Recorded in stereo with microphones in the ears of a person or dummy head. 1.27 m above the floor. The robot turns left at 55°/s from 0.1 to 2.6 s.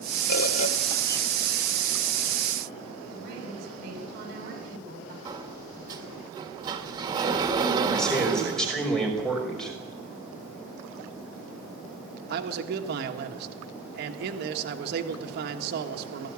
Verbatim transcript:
I say it is extremely important. I was a good violinist, and in this I was able to find solace for my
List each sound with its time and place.
0.3 s a bird: 55° left (ahead or behind), 1.1 m; by 1.2 s 5° left (ahead or behind), 1.1 m
3.1 s a woman speaking: 55° right (ahead or behind), 8 m
5.2 s a sliding door: 25° right (ahead or behind), 1.8 m
7.9 s a man speaking: 5° left (ahead or behind), 5 m
12.3 s a man speaking: 60° right (ahead or behind), 1.6 m